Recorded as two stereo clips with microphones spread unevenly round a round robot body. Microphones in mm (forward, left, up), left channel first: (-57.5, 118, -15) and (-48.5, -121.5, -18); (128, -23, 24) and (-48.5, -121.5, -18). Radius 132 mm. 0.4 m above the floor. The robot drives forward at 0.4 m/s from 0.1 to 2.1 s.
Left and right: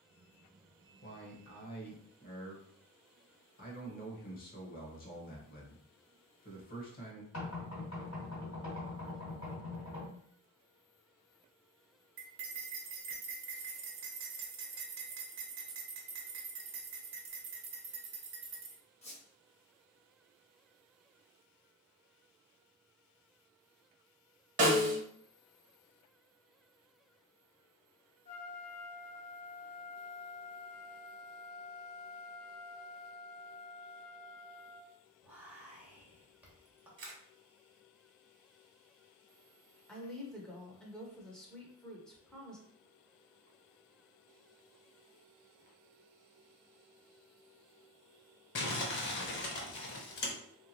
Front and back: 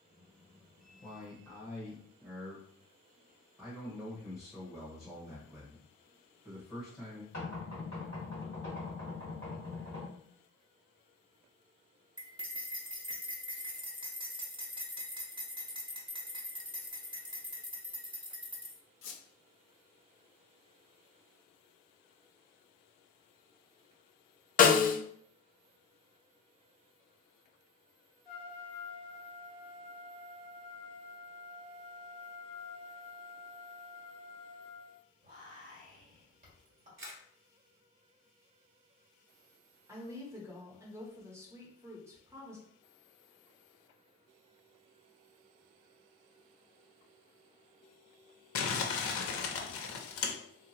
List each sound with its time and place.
1.0 s a man speaking: 100° left, 1.0 m; by 7.2 s 130° left, 1.1 m
7.3 s knocking: 80° left, 1.8 m
12.2 s cutlery clinking: 100° right, 0.8 m
19.0 s a squeak: 35° left, 0.7 m
24.6 s a snare drum: 25° right, 0.6 m
28.2 s a trumpet: 55° left, 1.5 m
35.2 s whispering: 170° right, 1.5 m
37.0 s a camera shutter: 120° right, 1.4 m
39.9 s a woman speaking: 175° left, 0.8 m
48.5 s crumpling: 45° left, 0.6 m